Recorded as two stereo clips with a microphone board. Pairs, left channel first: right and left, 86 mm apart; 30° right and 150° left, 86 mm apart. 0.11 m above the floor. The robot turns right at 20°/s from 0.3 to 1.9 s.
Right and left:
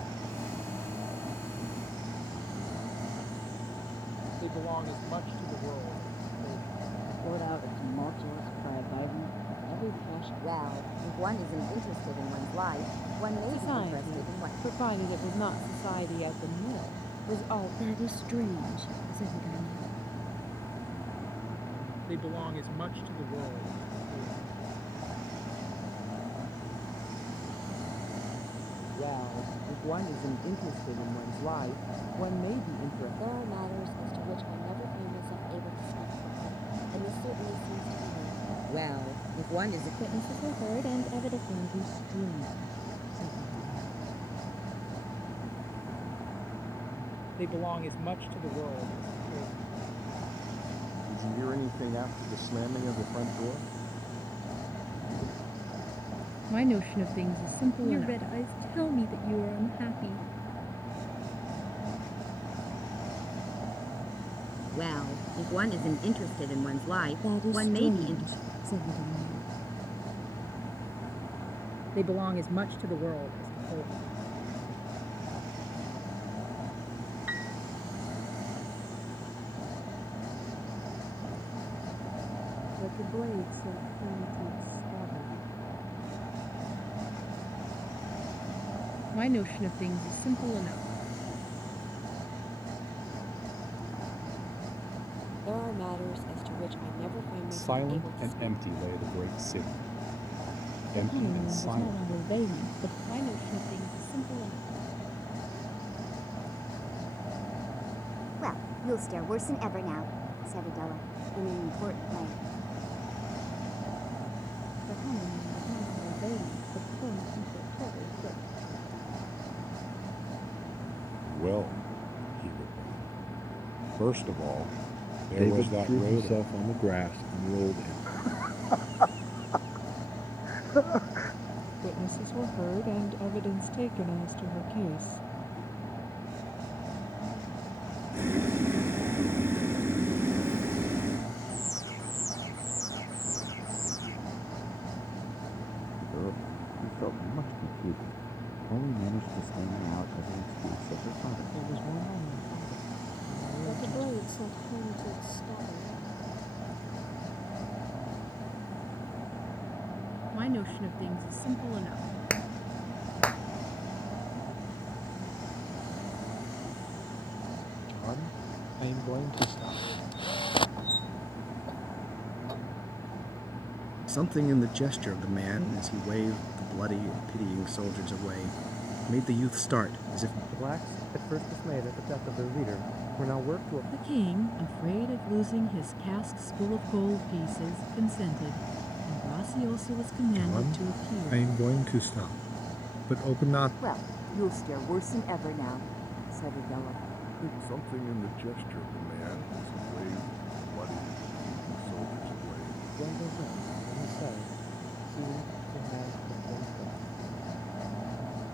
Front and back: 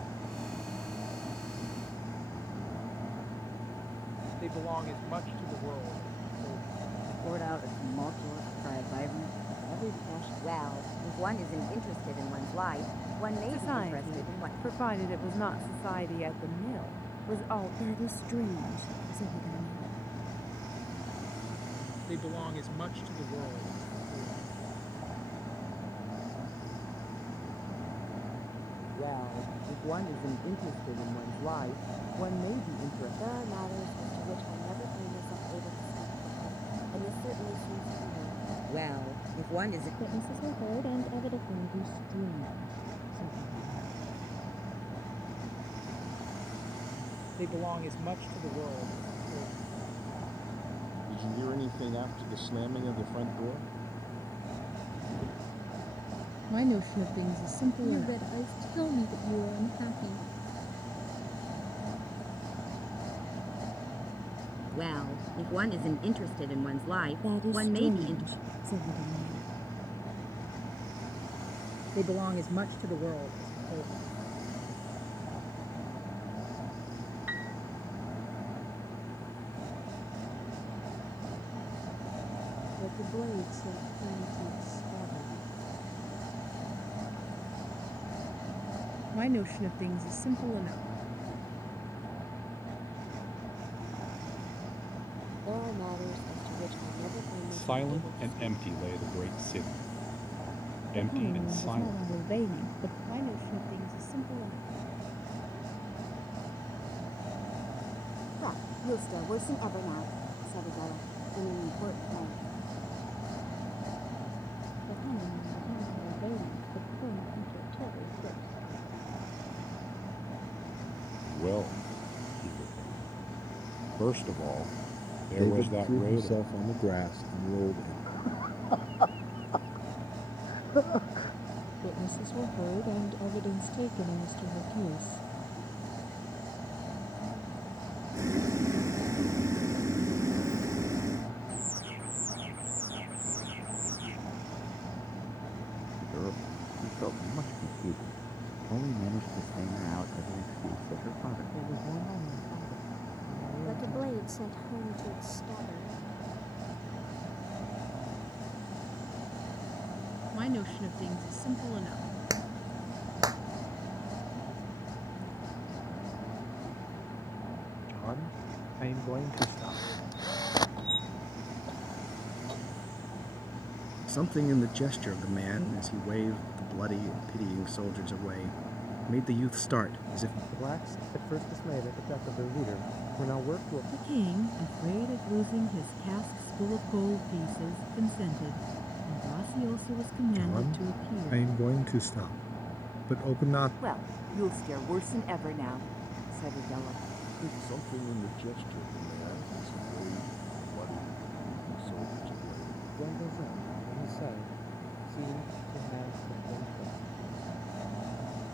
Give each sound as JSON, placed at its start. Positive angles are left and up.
{"t": 4.4, "sound": "a woman speaking", "azimuth_deg": -110}
{"t": 7.1, "sound": "a man speaking", "azimuth_deg": -100}
{"t": 10.4, "sound": "a woman speaking", "azimuth_deg": 50}
{"t": 13.5, "sound": "a woman speaking", "azimuth_deg": -95}
{"t": 17.8, "sound": "a woman speaking", "azimuth_deg": 20}
{"t": 22.1, "sound": "a woman speaking", "azimuth_deg": 50}
{"t": 28.9, "sound": "a woman speaking", "azimuth_deg": -70}
{"t": 33.2, "sound": "a woman speaking", "azimuth_deg": 80}
{"t": 38.7, "sound": "a woman speaking", "azimuth_deg": 115}
{"t": 40.0, "sound": "a woman speaking", "azimuth_deg": -20}
{"t": 41.5, "sound": "a woman speaking", "azimuth_deg": 175}
{"t": 47.4, "sound": "a woman speaking", "azimuth_deg": -155}
{"t": 51.1, "sound": "a man speaking", "azimuth_deg": 140}
{"t": 54.9, "sound": "a camera shutter", "azimuth_deg": -115}
{"t": 56.5, "sound": "a woman speaking", "azimuth_deg": 155}
{"t": 57.8, "sound": "a woman speaking", "azimuth_deg": -30}
{"t": 64.7, "sound": "a woman speaking", "azimuth_deg": -145}
{"t": 67.2, "sound": "a woman speaking", "azimuth_deg": -150}
{"t": 72.0, "sound": "a woman speaking", "azimuth_deg": 130}
{"t": 77.3, "sound": "a piano", "azimuth_deg": 120}
{"t": 82.8, "sound": "a woman speaking", "azimuth_deg": 20}
{"t": 89.1, "sound": "a woman speaking", "azimuth_deg": -160}
{"t": 95.5, "sound": "a woman speaking", "azimuth_deg": 180}
{"t": 97.5, "sound": "a man speaking", "azimuth_deg": 45}
{"t": 101.0, "sound": "a woman speaking", "azimuth_deg": -85}
{"t": 103.1, "sound": "a woman speaking", "azimuth_deg": -155}
{"t": 108.4, "sound": "a woman speaking", "azimuth_deg": 0}
{"t": 114.9, "sound": "a woman speaking", "azimuth_deg": -25}
{"t": 121.3, "sound": "a man speaking", "azimuth_deg": 30}
{"t": 125.3, "sound": "a man speaking", "azimuth_deg": -25}
{"t": 128.1, "sound": "laughter", "azimuth_deg": -30}
{"t": 131.8, "sound": "a woman speaking", "azimuth_deg": -15}
{"t": 138.1, "sound": "boiling", "azimuth_deg": 130}
{"t": 141.5, "sound": "an alarm", "azimuth_deg": -145}
{"t": 146.0, "sound": "a man speaking", "azimuth_deg": -105}
{"t": 151.5, "sound": "a woman speaking", "azimuth_deg": -85}
{"t": 153.7, "sound": "a woman speaking", "azimuth_deg": -115}
{"t": 160.3, "sound": "a woman speaking", "azimuth_deg": 85}
{"t": 162.3, "sound": "a clap", "azimuth_deg": -165}
{"t": 167.9, "sound": "a man speaking", "azimuth_deg": -95}
{"t": 169.4, "sound": "a drill", "azimuth_deg": -70}
{"t": 170.8, "sound": "a squeak", "azimuth_deg": 135}
{"t": 174.1, "sound": "a man speaking", "azimuth_deg": 25}
{"t": 180.5, "sound": "a man speaking", "azimuth_deg": 20}
{"t": 183.9, "sound": "a woman speaking", "azimuth_deg": 160}
{"t": 190.3, "sound": "a man speaking", "azimuth_deg": -50}
{"t": 193.8, "sound": "a woman speaking", "azimuth_deg": -140}
{"t": 197.6, "sound": "a man speaking", "azimuth_deg": -25}
{"t": 203.0, "sound": "a man speaking", "azimuth_deg": -60}